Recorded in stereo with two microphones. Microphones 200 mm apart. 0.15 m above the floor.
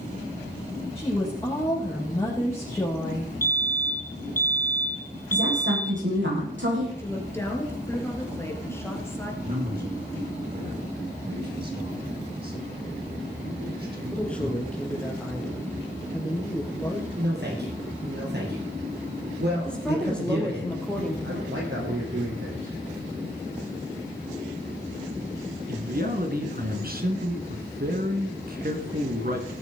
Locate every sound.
0.9 s a woman speaking: 15° left (ahead or behind), 6 m
3.4 s a fire alarm: 40° left (ahead or behind), 2.5 m
5.3 s a woman speaking: 70° right (ahead or behind), 7.5 m
7.0 s a woman speaking: 10° left (ahead or behind), 3 m
9.4 s a man speaking: 50° right (ahead or behind), 5 m
14.1 s a man speaking: 5° left (ahead or behind), 2.5 m
17.1 s a man speaking: 55° right (ahead or behind), 5 m
19.6 s a woman speaking: 5° left (ahead or behind), 4.5 m
21.2 s a man speaking: 80° right, 8.5 m
25.7 s a man speaking: 50° right (ahead or behind), 2.5 m